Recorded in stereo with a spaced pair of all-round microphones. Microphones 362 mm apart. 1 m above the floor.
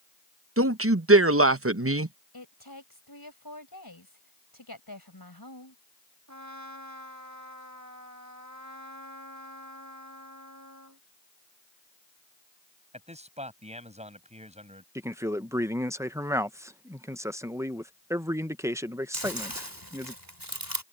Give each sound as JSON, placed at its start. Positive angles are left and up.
{"t": 0.6, "sound": "a man speaking", "side_deg": -35}
{"t": 2.3, "sound": "a woman speaking", "side_deg": 75}
{"t": 6.3, "sound": "a trumpet", "side_deg": -50}
{"t": 12.9, "sound": "a man speaking", "side_deg": -20}
{"t": 14.9, "sound": "a man speaking", "side_deg": -10}
{"t": 19.1, "sound": "chewing", "side_deg": -65}